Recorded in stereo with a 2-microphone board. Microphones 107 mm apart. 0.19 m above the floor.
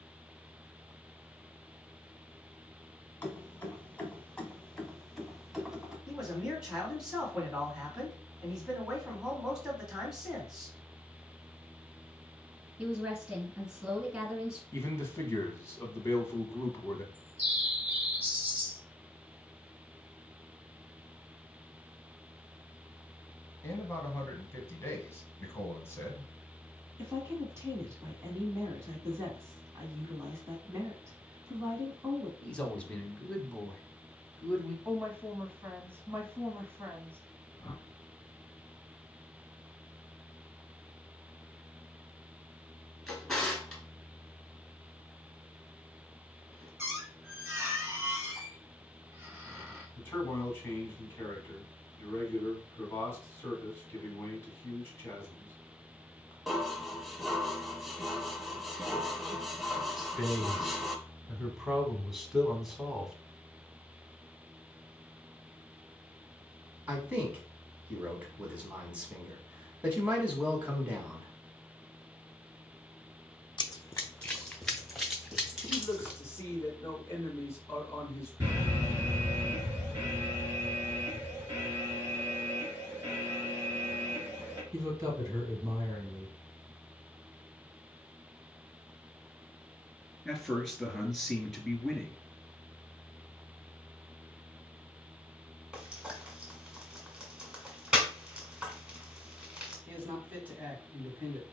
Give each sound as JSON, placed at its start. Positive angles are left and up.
{"t": 3.2, "sound": "keys jangling", "side_deg": 20, "distance_m": 1.3}
{"t": 6.1, "sound": "a man speaking", "side_deg": -5, "distance_m": 1.7}
{"t": 12.8, "sound": "a woman speaking", "side_deg": -10, "distance_m": 1.8}
{"t": 14.7, "sound": "a man speaking", "side_deg": 25, "distance_m": 1.2}
{"t": 17.1, "sound": "a bird", "side_deg": -15, "distance_m": 2.5}
{"t": 23.6, "sound": "a man speaking", "side_deg": 25, "distance_m": 1.1}
{"t": 27.0, "sound": "a woman speaking", "side_deg": -25, "distance_m": 1.4}
{"t": 32.4, "sound": "a man speaking", "side_deg": 10, "distance_m": 1.0}
{"t": 34.9, "sound": "a woman speaking", "side_deg": -20, "distance_m": 1.1}
{"t": 37.6, "sound": "a whoosh", "side_deg": 30, "distance_m": 1.6}
{"t": 43.1, "sound": "a drawer", "side_deg": 0, "distance_m": 1.5}
{"t": 46.8, "sound": "a squeak", "side_deg": -25, "distance_m": 2.0}
{"t": 50.0, "sound": "a man speaking", "side_deg": 25, "distance_m": 1.8}
{"t": 56.5, "sound": "dishes clattering", "side_deg": 0, "distance_m": 0.7}
{"t": 60.0, "sound": "a man speaking", "side_deg": 0, "distance_m": 1.2}
{"t": 66.9, "sound": "a man speaking", "side_deg": -15, "distance_m": 1.3}
{"t": 73.6, "sound": "running footsteps", "side_deg": 50, "distance_m": 0.5}
{"t": 75.7, "sound": "a man speaking", "side_deg": 25, "distance_m": 1.3}
{"t": 78.4, "sound": "an alarm", "side_deg": -35, "distance_m": 3.0}
{"t": 84.7, "sound": "a man speaking", "side_deg": -35, "distance_m": 1.7}
{"t": 90.2, "sound": "a man speaking", "side_deg": 0, "distance_m": 2.0}
{"t": 95.7, "sound": "frying", "side_deg": -10, "distance_m": 1.6}
{"t": 99.9, "sound": "a man speaking", "side_deg": -20, "distance_m": 1.4}